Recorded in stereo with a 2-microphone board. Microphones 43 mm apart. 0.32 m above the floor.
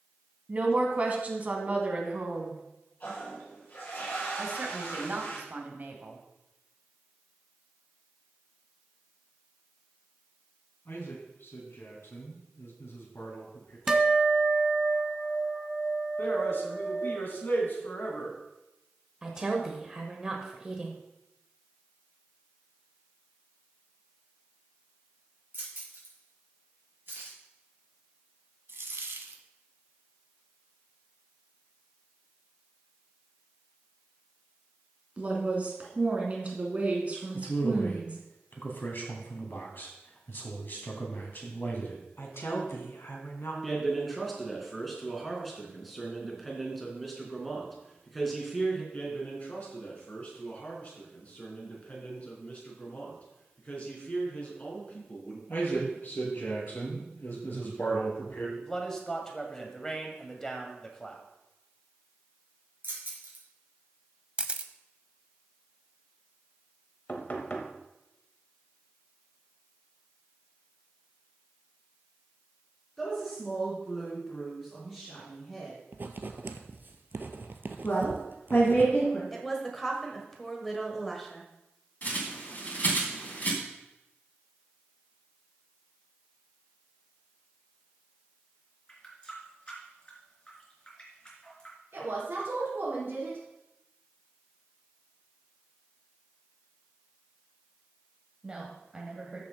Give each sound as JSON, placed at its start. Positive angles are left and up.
{"t": 0.5, "sound": "a woman speaking", "side_deg": -35, "distance_m": 2.0}
{"t": 3.0, "sound": "a toilet flushing", "side_deg": 45, "distance_m": 6.0}
{"t": 4.4, "sound": "a woman speaking", "side_deg": -45, "distance_m": 2.0}
{"t": 10.8, "sound": "a man speaking", "side_deg": 65, "distance_m": 3.0}
{"t": 13.9, "sound": "a guitar", "side_deg": -10, "distance_m": 1.2}
{"t": 16.2, "sound": "a man speaking", "side_deg": 50, "distance_m": 3.0}
{"t": 19.2, "sound": "a woman speaking", "side_deg": -20, "distance_m": 1.2}
{"t": 25.5, "sound": "keys jangling", "side_deg": -55, "distance_m": 5.0}
{"t": 28.7, "sound": "a dropped coin", "side_deg": -70, "distance_m": 1.1}
{"t": 35.2, "sound": "a woman speaking", "side_deg": -35, "distance_m": 2.5}
{"t": 37.4, "sound": "a man speaking", "side_deg": 50, "distance_m": 2.5}
{"t": 42.2, "sound": "a woman speaking", "side_deg": 65, "distance_m": 3.0}
{"t": 43.6, "sound": "a man speaking", "side_deg": 0, "distance_m": 3.0}
{"t": 48.9, "sound": "a man speaking", "side_deg": 35, "distance_m": 4.0}
{"t": 55.5, "sound": "a man speaking", "side_deg": 50, "distance_m": 4.5}
{"t": 58.6, "sound": "a man speaking", "side_deg": 15, "distance_m": 1.9}
{"t": 62.8, "sound": "keys jangling", "side_deg": -55, "distance_m": 4.0}
{"t": 64.4, "sound": "a camera shutter", "side_deg": -30, "distance_m": 0.6}
{"t": 67.1, "sound": "knocking", "side_deg": 40, "distance_m": 1.3}
{"t": 73.0, "sound": "a woman speaking", "side_deg": 15, "distance_m": 4.0}
{"t": 75.9, "sound": "writing", "side_deg": -55, "distance_m": 1.0}
{"t": 77.8, "sound": "a woman speaking", "side_deg": 55, "distance_m": 3.0}
{"t": 79.3, "sound": "a woman speaking", "side_deg": 5, "distance_m": 1.5}
{"t": 82.0, "sound": "a bird", "side_deg": 40, "distance_m": 3.0}
{"t": 88.9, "sound": "a running tap", "side_deg": 20, "distance_m": 3.5}
{"t": 91.9, "sound": "a woman speaking", "side_deg": -55, "distance_m": 4.5}
{"t": 98.4, "sound": "a woman speaking", "side_deg": -20, "distance_m": 1.6}